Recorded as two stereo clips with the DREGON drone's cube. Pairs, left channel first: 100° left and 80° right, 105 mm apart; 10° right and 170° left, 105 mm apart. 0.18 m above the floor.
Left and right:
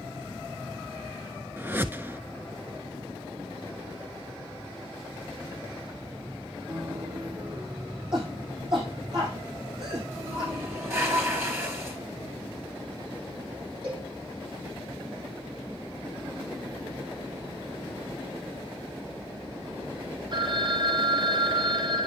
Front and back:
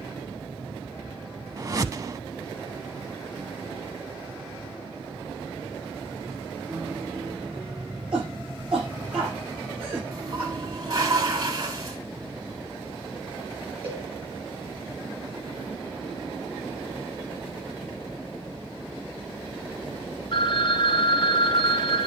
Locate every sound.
1.6 s a whoosh: 140° right, 0.7 m
6.7 s a piano: 110° right, 3.5 m
8.1 s a shout: 110° right, 4.5 m
10.1 s a toilet flushing: 140° right, 3 m
13.8 s a cowbell: 120° right, 6.5 m
20.3 s a phone ringing: 45° right, 1.7 m